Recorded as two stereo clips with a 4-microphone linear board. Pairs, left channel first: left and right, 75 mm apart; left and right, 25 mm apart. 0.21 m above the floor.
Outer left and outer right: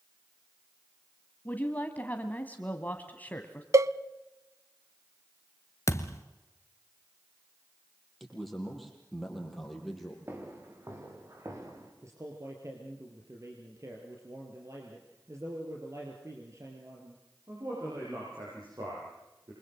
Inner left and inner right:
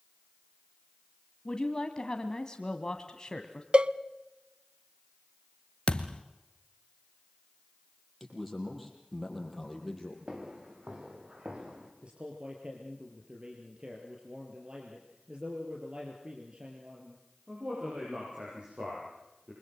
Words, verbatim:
Would you like to have a nice, well-washed shirt for... It was a most melancholy vigil. His cold white head mingled with the radiant hair, which warmed and lighted it, as though it were the light of freedom shining on him. Of what are they not satisfied?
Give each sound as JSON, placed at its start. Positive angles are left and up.
{"t": 1.4, "sound": "a woman speaking", "side_deg": 25, "distance_m": 1.4}
{"t": 3.7, "sound": "a cowbell", "side_deg": -45, "distance_m": 0.5}
{"t": 5.9, "sound": "a thud", "side_deg": 40, "distance_m": 1.3}
{"t": 8.2, "sound": "a man speaking", "side_deg": 0, "distance_m": 7.0}
{"t": 10.3, "sound": "footsteps", "side_deg": -30, "distance_m": 5.0}
{"t": 12.0, "sound": "a man speaking", "side_deg": -40, "distance_m": 3.5}
{"t": 17.5, "sound": "a man speaking", "side_deg": -55, "distance_m": 8.0}